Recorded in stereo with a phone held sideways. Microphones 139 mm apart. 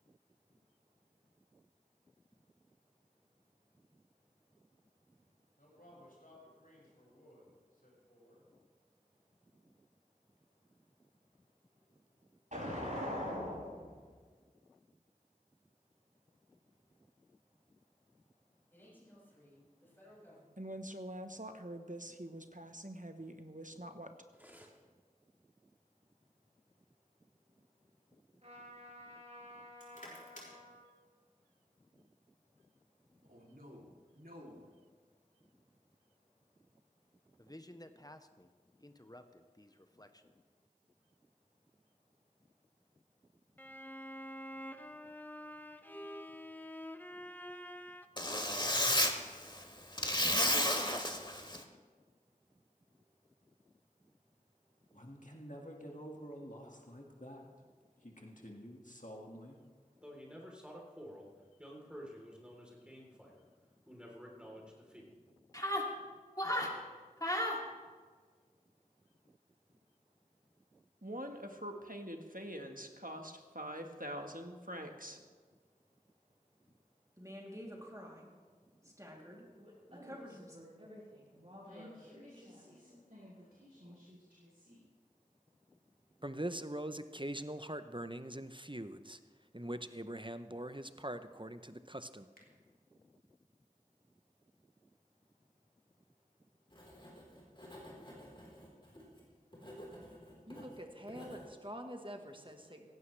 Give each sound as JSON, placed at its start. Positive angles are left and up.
{"t": 5.6, "sound": "a man speaking", "side_deg": 75, "distance_m": 6.5}
{"t": 12.5, "sound": "an explosion", "side_deg": -65, "distance_m": 7.0}
{"t": 18.7, "sound": "a man speaking", "side_deg": 15, "distance_m": 6.5}
{"t": 20.6, "sound": "a woman speaking", "side_deg": -65, "distance_m": 1.0}
{"t": 24.3, "sound": "cutlery clinking", "side_deg": -10, "distance_m": 1.5}
{"t": 28.4, "sound": "a trumpet", "side_deg": -50, "distance_m": 6.5}
{"t": 29.8, "sound": "crushing", "side_deg": 65, "distance_m": 5.5}
{"t": 33.2, "sound": "a man speaking", "side_deg": -90, "distance_m": 3.0}
{"t": 37.4, "sound": "a man speaking", "side_deg": 25, "distance_m": 0.8}
{"t": 43.6, "sound": "a violin", "side_deg": 10, "distance_m": 0.6}
{"t": 48.2, "sound": "a zipper", "side_deg": 30, "distance_m": 1.1}
{"t": 54.9, "sound": "a man speaking", "side_deg": 65, "distance_m": 1.9}
{"t": 60.0, "sound": "a man speaking", "side_deg": -5, "distance_m": 3.5}
{"t": 65.5, "sound": "a scream", "side_deg": 25, "distance_m": 2.5}
{"t": 71.0, "sound": "a woman speaking", "side_deg": -75, "distance_m": 1.4}
{"t": 77.2, "sound": "a woman speaking", "side_deg": -20, "distance_m": 3.0}
{"t": 79.6, "sound": "a woman speaking", "side_deg": -50, "distance_m": 4.0}
{"t": 81.7, "sound": "a woman speaking", "side_deg": -85, "distance_m": 4.0}
{"t": 86.2, "sound": "a man speaking", "side_deg": -35, "distance_m": 0.6}
{"t": 92.4, "sound": "a finger snap", "side_deg": 80, "distance_m": 2.5}
{"t": 96.7, "sound": "writing", "side_deg": 35, "distance_m": 4.0}
{"t": 100.5, "sound": "a woman speaking", "side_deg": -35, "distance_m": 1.3}